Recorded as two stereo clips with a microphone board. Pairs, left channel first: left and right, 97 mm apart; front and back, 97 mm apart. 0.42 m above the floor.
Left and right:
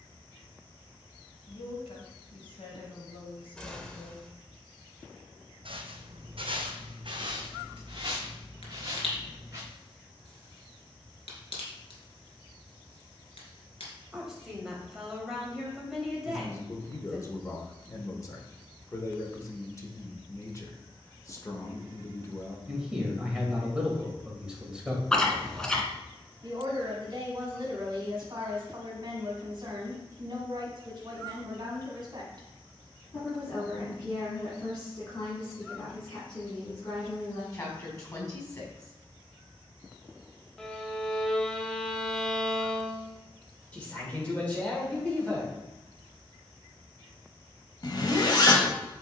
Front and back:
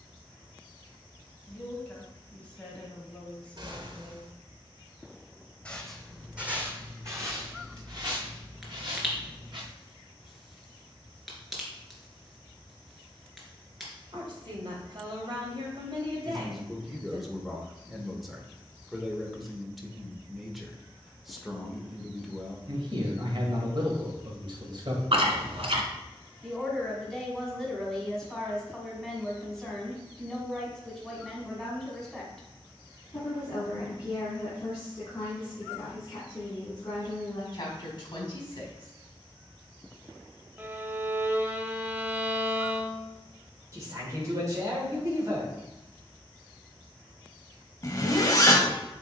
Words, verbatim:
Luta, disseram no vão em silêncio. I've seen that fellow around here for many a His day. musical heroes were Bach and Mozart, for they represented to him nature, strong individuality. And here I have not a little hope of useful discovery. The order of the day was literally, as far as colored men were concerned, no rights which white men were bound to respect. Supper was over, and Pierre, who had at first declined to speak about his captivity, was gradually left. Chapter twenty-six. She sank into a chair, and we leave her.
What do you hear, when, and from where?
1.5 s a woman speaking: 75° left, 2.5 m
3.6 s an explosion: 170° left, 0.9 m
5.7 s footsteps: 75° right, 1.0 m; by 9.6 s 145° right, 2.5 m
8.6 s a pop: 90° left, 2 m
14.1 s a woman speaking: 175° right, 2.0 m
16.2 s a man speaking: 90° left, 1.2 m
22.7 s a man speaking: 170° right, 1.9 m
25.1 s chewing: 175° left, 1.1 m
26.4 s a woman speaking: 100° right, 1.7 m
33.1 s a woman speaking: 50° left, 3 m
37.5 s a woman speaking: 35° left, 3.5 m
40.6 s a violin: 165° left, 0.7 m
43.7 s a man speaking: 155° left, 1.7 m
47.8 s a zipper: 50° left, 1.1 m